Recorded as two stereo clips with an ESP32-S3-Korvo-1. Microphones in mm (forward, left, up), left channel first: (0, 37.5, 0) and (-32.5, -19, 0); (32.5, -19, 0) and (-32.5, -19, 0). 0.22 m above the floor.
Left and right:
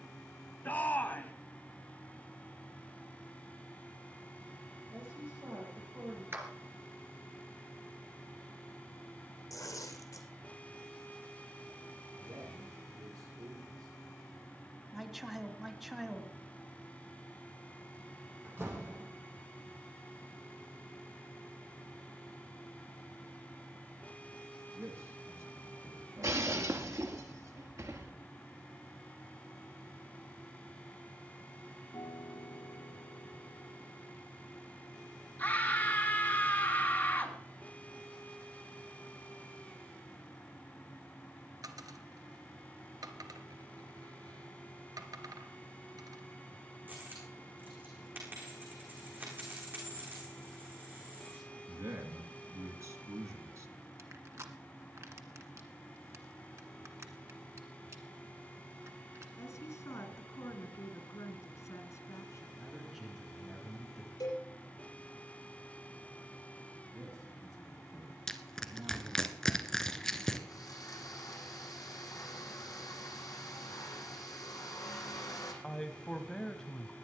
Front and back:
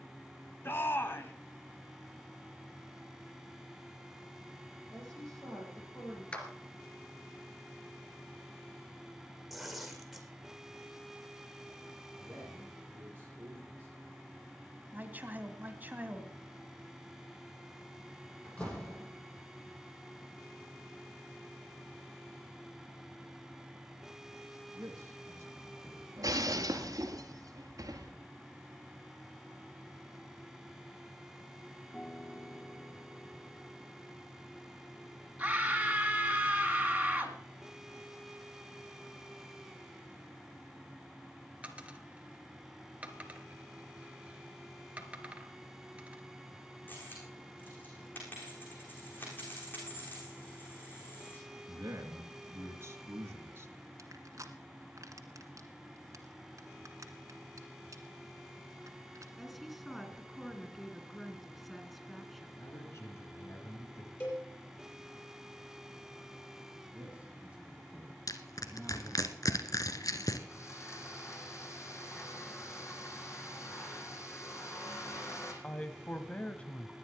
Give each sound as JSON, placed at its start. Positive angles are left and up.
{"t": 0.6, "sound": "a shout", "azimuth_deg": 15, "distance_m": 1.4}
{"t": 4.9, "sound": "a woman speaking", "azimuth_deg": -75, "distance_m": 7.5}
{"t": 6.3, "sound": "a clap", "azimuth_deg": -75, "distance_m": 3.0}
{"t": 9.5, "sound": "tearing paper", "azimuth_deg": 90, "distance_m": 2.0}
{"t": 12.2, "sound": "a man speaking", "azimuth_deg": -125, "distance_m": 10.0}
{"t": 14.9, "sound": "a man speaking", "azimuth_deg": 155, "distance_m": 1.8}
{"t": 18.4, "sound": "a door slam", "azimuth_deg": -75, "distance_m": 5.5}
{"t": 24.7, "sound": "a man speaking", "azimuth_deg": -145, "distance_m": 2.0}
{"t": 26.2, "sound": "breaking glass", "azimuth_deg": -155, "distance_m": 2.0}
{"t": 31.9, "sound": "a guitar", "azimuth_deg": 75, "distance_m": 2.5}
{"t": 35.4, "sound": "a scream", "azimuth_deg": 110, "distance_m": 1.5}
{"t": 41.6, "sound": "a dropped coin", "azimuth_deg": -115, "distance_m": 1.3}
{"t": 46.9, "sound": "a dropped coin", "azimuth_deg": -60, "distance_m": 8.0}
{"t": 51.7, "sound": "a man speaking", "azimuth_deg": -140, "distance_m": 2.5}
{"t": 54.0, "sound": "crushing", "azimuth_deg": -155, "distance_m": 1.7}
{"t": 59.4, "sound": "a woman speaking", "azimuth_deg": 85, "distance_m": 3.0}
{"t": 62.6, "sound": "a man speaking", "azimuth_deg": -40, "distance_m": 3.0}
{"t": 64.2, "sound": "a cowbell", "azimuth_deg": 55, "distance_m": 6.5}
{"t": 66.9, "sound": "a man speaking", "azimuth_deg": -115, "distance_m": 2.0}
{"t": 68.3, "sound": "crushing", "azimuth_deg": -25, "distance_m": 1.2}
{"t": 70.5, "sound": "sawing", "azimuth_deg": 40, "distance_m": 3.5}
{"t": 75.6, "sound": "a man speaking", "azimuth_deg": 0, "distance_m": 1.0}